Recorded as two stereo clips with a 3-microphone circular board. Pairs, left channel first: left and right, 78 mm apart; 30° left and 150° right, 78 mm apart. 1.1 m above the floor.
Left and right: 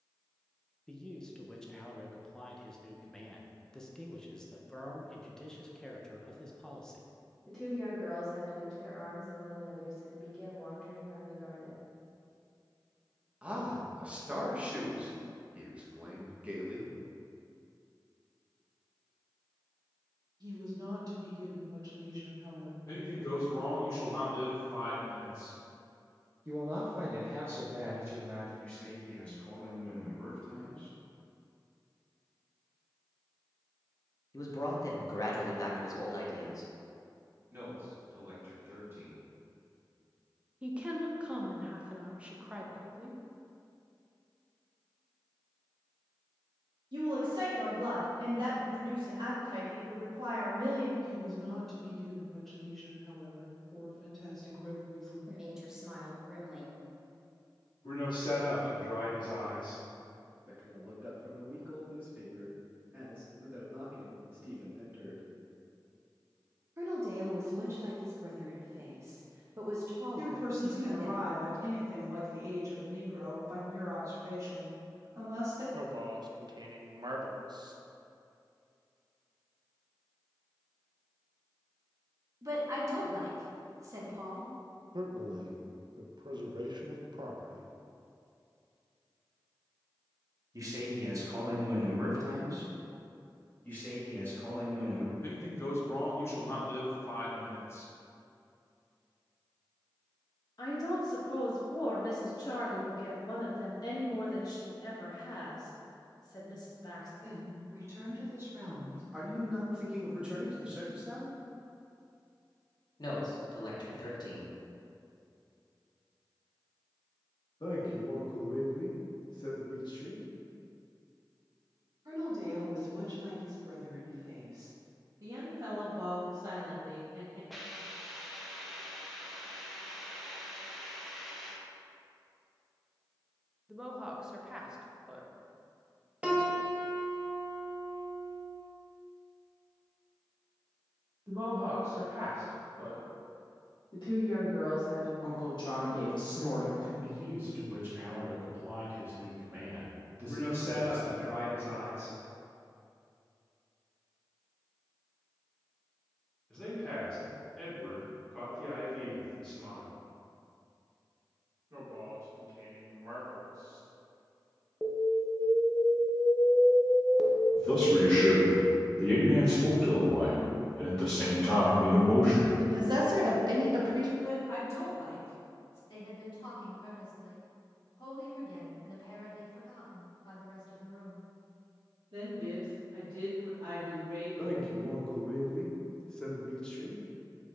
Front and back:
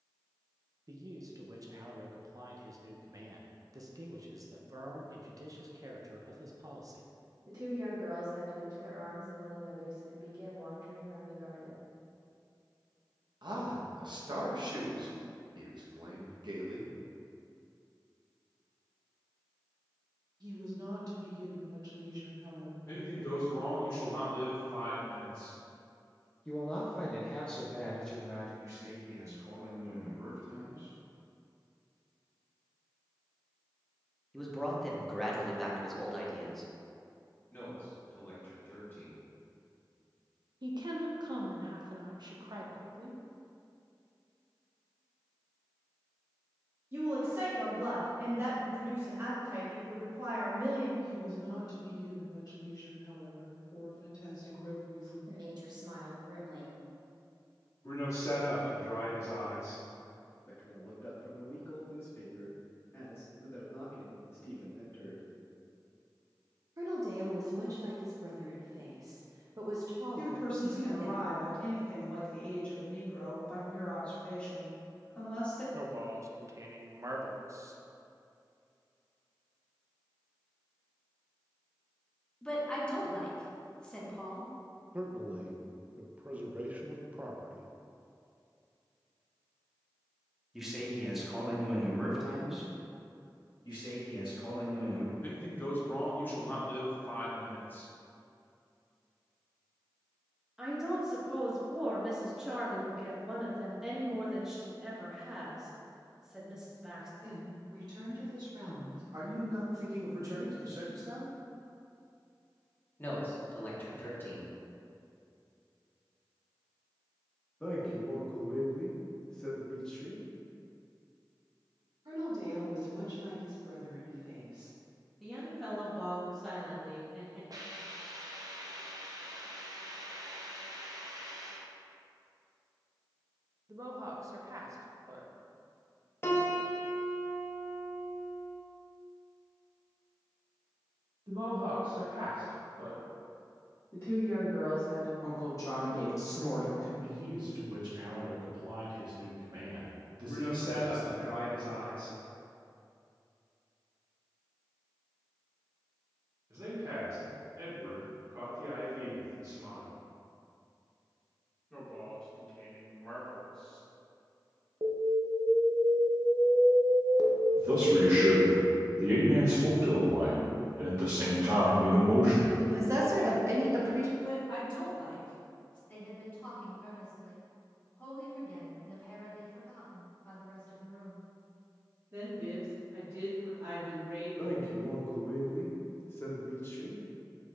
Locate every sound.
0.9 s a man speaking: 175° left, 0.5 m
7.5 s a woman speaking: 175° left, 1.4 m
13.4 s a man speaking: 165° right, 0.9 m
20.4 s a woman speaking: 120° right, 1.2 m
22.9 s a man speaking: 60° left, 1.3 m
26.4 s a man speaking: 45° right, 0.5 m
28.6 s a man speaking: 165° left, 1.4 m
34.3 s a man speaking: 115° left, 0.7 m
37.5 s a man speaking: 30° right, 1.3 m
40.6 s a woman speaking: 165° right, 0.6 m
46.9 s a woman speaking: 90° right, 1.6 m
51.0 s a woman speaking: 5° left, 2.0 m
55.3 s a woman speaking: 170° right, 1.0 m
57.8 s a man speaking: 75° left, 1.8 m
60.5 s a man speaking: 30° right, 1.8 m
66.8 s a woman speaking: 130° right, 0.5 m
70.2 s a woman speaking: 45° right, 1.8 m
75.7 s a man speaking: 105° right, 0.5 m
82.4 s a woman speaking: 45° right, 1.0 m
84.9 s a man speaking: 80° right, 0.5 m
90.5 s a man speaking: 65° right, 0.9 m
93.6 s a man speaking: 30° left, 2.0 m
95.2 s a man speaking: 70° left, 0.7 m
100.6 s a woman speaking: 130° left, 1.2 m
107.2 s a woman speaking: 140° right, 1.9 m
109.1 s a man speaking: 165° right, 0.7 m
113.0 s a man speaking: 90° left, 1.0 m
117.6 s a man speaking: 110° left, 1.4 m
122.0 s a woman speaking: 125° right, 1.7 m
125.2 s a woman speaking: 55° right, 0.9 m
127.5 s a hiss: straight behind, 0.6 m
133.7 s a woman speaking: 170° right, 0.5 m
136.2 s a piano: 20° right, 0.6 m
141.3 s a woman speaking: 145° right, 1.8 m
143.9 s a woman speaking: 80° left, 1.2 m
145.2 s a woman speaking: 75° left, 1.2 m
147.0 s a man speaking: 150° right, 1.0 m
150.3 s a man speaking: 35° left, 1.6 m
156.5 s a man speaking: 170° left, 1.4 m
161.7 s a man speaking: 50° right, 1.6 m
164.8 s an alarm: 175° left, 0.5 m
167.6 s a man speaking: 175° left, 1.4 m
172.6 s a woman speaking: 100° right, 0.8 m
174.2 s a woman speaking: 40° left, 1.5 m
175.9 s a woman speaking: 90° left, 1.7 m
182.1 s a woman speaking: 95° right, 1.3 m
184.4 s a man speaking: 20° left, 0.8 m